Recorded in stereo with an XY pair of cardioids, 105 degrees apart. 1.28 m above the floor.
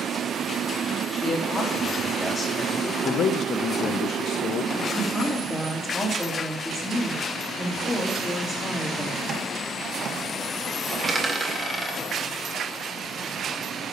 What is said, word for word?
Yes. The latest of these ambitious souls. The heart of God also grants his need, and force will inspire them.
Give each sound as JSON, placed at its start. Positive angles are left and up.
{"t": 1.1, "sound": "a man speaking", "azimuth_deg": 35, "distance_m": 3.5}
{"t": 3.0, "sound": "a man speaking", "azimuth_deg": 65, "distance_m": 0.7}
{"t": 4.7, "sound": "a woman speaking", "azimuth_deg": 25, "distance_m": 3.5}
{"t": 10.9, "sound": "a dropped coin", "azimuth_deg": -10, "distance_m": 1.9}